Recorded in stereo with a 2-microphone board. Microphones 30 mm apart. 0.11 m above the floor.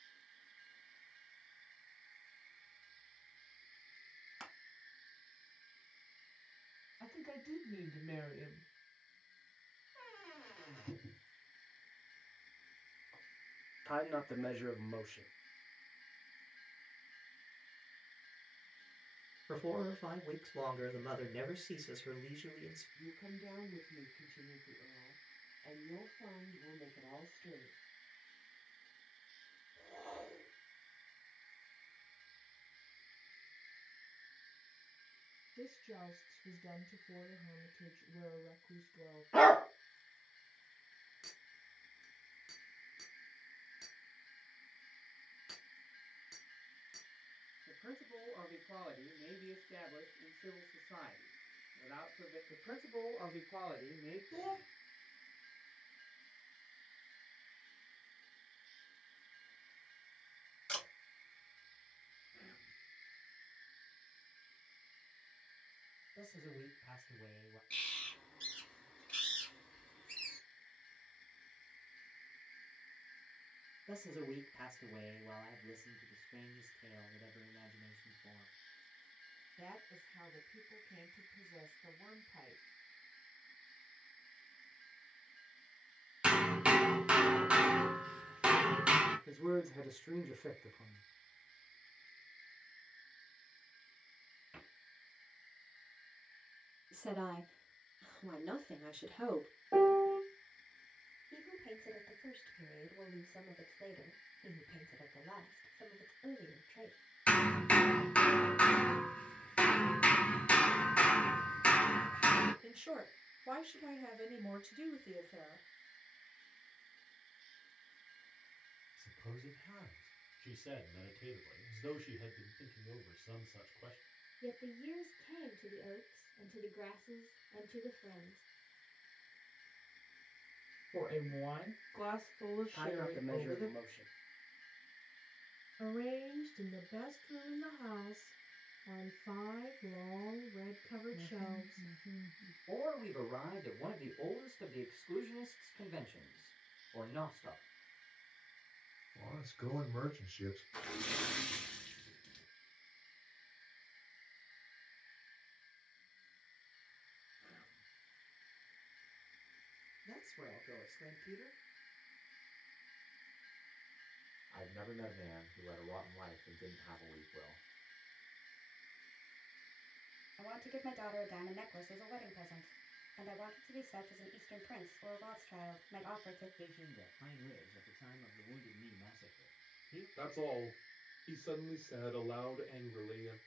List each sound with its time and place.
4.4 s crushing: 5° right (ahead or behind), 1.3 m
7.0 s a woman speaking: 15° left (ahead or behind), 1.9 m
9.9 s a squeak: 40° left (ahead or behind), 1.9 m
13.8 s a man speaking: 5° right (ahead or behind), 1.1 m
19.5 s a man speaking: 15° right (ahead or behind), 1.1 m
22.9 s a woman speaking: 35° left (ahead or behind), 2 m
29.8 s a whoosh: 30° left (ahead or behind), 2.0 m
35.6 s a woman speaking: 30° right (ahead or behind), 1.8 m
39.3 s a dog barking: 25° left (ahead or behind), 1.1 m
41.2 s a clink: 10° right (ahead or behind), 0.7 m
47.7 s a man speaking: 25° right (ahead or behind), 1.3 m
52.5 s a man speaking: 25° right (ahead or behind), 1.3 m
54.3 s a child speaking: 25° left (ahead or behind), 0.7 m
60.7 s a camera shutter: 35° left (ahead or behind), 2 m
62.3 s whispering: 10° left (ahead or behind), 1.4 m
66.2 s a man speaking: 20° left (ahead or behind), 2.5 m
67.7 s a bird: 40° left (ahead or behind), 2 m
73.9 s a man speaking: 15° right (ahead or behind), 1.4 m
79.6 s a woman speaking: 55° right (ahead or behind), 1.8 m
86.2 s hammering: 40° right (ahead or behind), 0.7 m
89.3 s a man speaking: 15° right (ahead or behind), 1.1 m
94.5 s a cupboard door: 40° right (ahead or behind), 1.5 m
96.9 s a woman speaking: 30° right (ahead or behind), 1.3 m
99.7 s a piano: 75° right (ahead or behind), 0.8 m
101.3 s a woman speaking: 50° left (ahead or behind), 2.0 m
107.3 s hammering: 45° left (ahead or behind), 0.7 m
112.6 s a woman speaking: 40° right (ahead or behind), 1.3 m
119.0 s a man speaking: 35° right (ahead or behind), 2.0 m
124.4 s a woman speaking: 30° left (ahead or behind), 1.8 m
130.9 s a woman speaking: 30° left (ahead or behind), 1.5 m
132.7 s a man speaking: 40° left (ahead or behind), 1.7 m
135.8 s a woman speaking: 5° left (ahead or behind), 1.1 m
141.1 s a woman speaking: 5° left (ahead or behind), 1.2 m
142.7 s a man speaking: 25° right (ahead or behind), 1.5 m
149.2 s a man speaking: centre (ahead or behind), 1.6 m
150.7 s a splash: 25° left (ahead or behind), 1.1 m
157.4 s whispering: 20° left (ahead or behind), 1.1 m
160.1 s a man speaking: 10° right (ahead or behind), 1.2 m
164.5 s a man speaking: 15° right (ahead or behind), 1.5 m
170.4 s a woman speaking: 30° right (ahead or behind), 1.6 m
176.6 s a man speaking: 40° left (ahead or behind), 1.6 m
180.2 s a man speaking: 30° left (ahead or behind), 2 m